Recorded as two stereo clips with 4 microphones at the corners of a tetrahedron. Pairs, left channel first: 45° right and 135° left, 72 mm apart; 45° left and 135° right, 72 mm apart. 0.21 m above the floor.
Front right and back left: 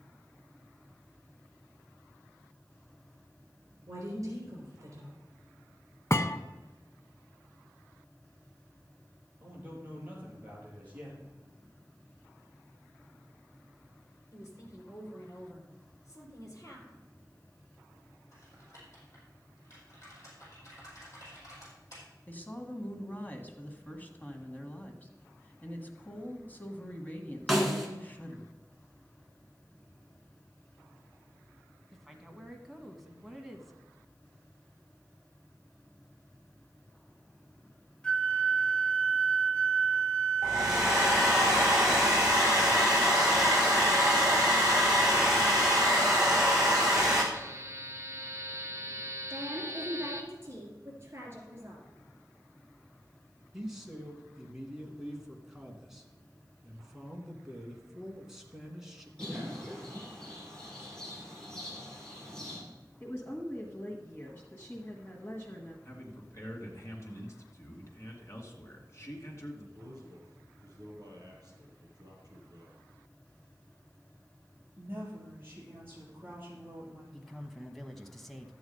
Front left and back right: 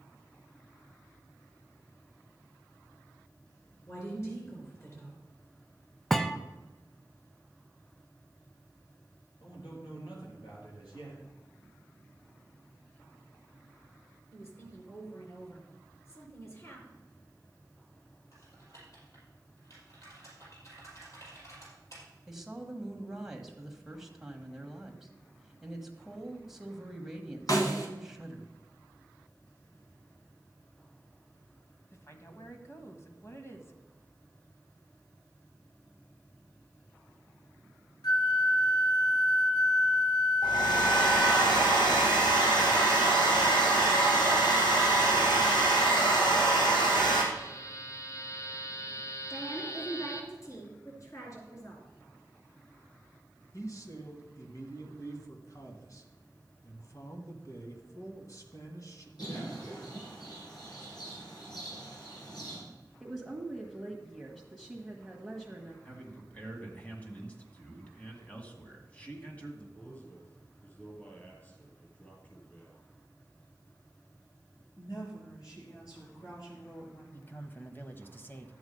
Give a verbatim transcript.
Why didn't he go for the dog? Oh, don't know nothing about it as yet. He was thinking over and over, something has happened. They saw the moon rise for the first time in their lives, and its cold, silvery radiance made them shudder. To find out where it goes and what it is. He sailed immediately for Cadiz and found the bay full of Spanish ships. It was only of late years that she had had leisure enough. Having prepared at Hampton Institute and elsewhere, she entered the bosom as though by accident and dropped her veil. Never, she answered, crouching low at my. He'd come from the villages to save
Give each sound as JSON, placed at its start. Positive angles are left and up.
{"t": 3.9, "sound": "a woman speaking", "azimuth_deg": 95, "distance_m": 4.0}
{"t": 6.1, "sound": "a thud", "azimuth_deg": -40, "distance_m": 0.7}
{"t": 9.4, "sound": "a man speaking", "azimuth_deg": 70, "distance_m": 4.5}
{"t": 14.3, "sound": "a woman speaking", "azimuth_deg": 0, "distance_m": 3.5}
{"t": 18.3, "sound": "typing on a keyboard", "azimuth_deg": 5, "distance_m": 4.5}
{"t": 22.3, "sound": "a woman speaking", "azimuth_deg": -60, "distance_m": 1.4}
{"t": 27.5, "sound": "a snare drum", "azimuth_deg": 50, "distance_m": 2.0}
{"t": 31.9, "sound": "a woman speaking", "azimuth_deg": 50, "distance_m": 1.3}
{"t": 38.0, "sound": "a flute", "azimuth_deg": 30, "distance_m": 0.9}
{"t": 40.4, "sound": "a hair dryer", "azimuth_deg": 55, "distance_m": 2.5}
{"t": 47.3, "sound": "a buzzer", "azimuth_deg": 85, "distance_m": 1.2}
{"t": 49.3, "sound": "a woman speaking", "azimuth_deg": 85, "distance_m": 3.0}
{"t": 53.5, "sound": "a man speaking", "azimuth_deg": 55, "distance_m": 2.0}
{"t": 59.2, "sound": "a bird", "azimuth_deg": 35, "distance_m": 5.0}
{"t": 63.0, "sound": "a woman speaking", "azimuth_deg": -40, "distance_m": 1.5}
{"t": 65.8, "sound": "a man speaking", "azimuth_deg": -20, "distance_m": 2.0}
{"t": 69.7, "sound": "a man speaking", "azimuth_deg": 105, "distance_m": 5.5}
{"t": 74.8, "sound": "a woman speaking", "azimuth_deg": 75, "distance_m": 4.5}
{"t": 77.1, "sound": "a man speaking", "azimuth_deg": 40, "distance_m": 1.0}